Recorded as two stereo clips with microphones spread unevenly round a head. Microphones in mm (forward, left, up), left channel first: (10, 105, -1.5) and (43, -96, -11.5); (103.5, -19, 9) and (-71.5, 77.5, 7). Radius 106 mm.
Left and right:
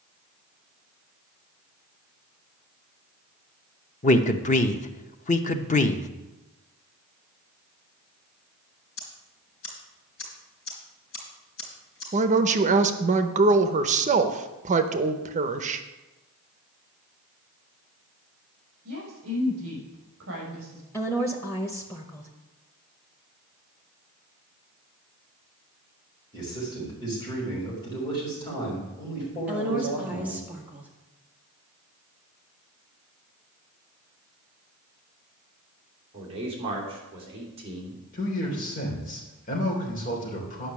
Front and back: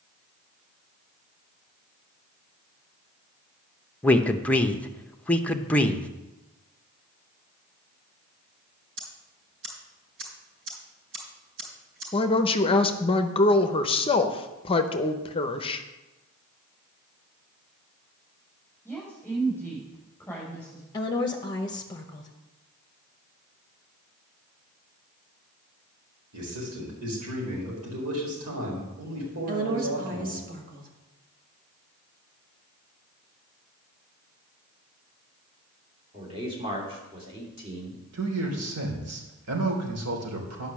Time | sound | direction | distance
4.0 | a man speaking | 55° left | 0.8 m
9.0 | ticking | 130° left | 4 m
12.1 | a woman speaking | 75° right | 0.7 m
18.9 | a woman speaking | 110° right | 5.5 m
20.9 | a woman speaking | 25° left | 1.0 m
26.3 | a man speaking | 170° left | 4.5 m
29.5 | a woman speaking | 160° right | 1.7 m
36.1 | a man speaking | 145° right | 3 m
38.1 | a man speaking | 155° left | 3 m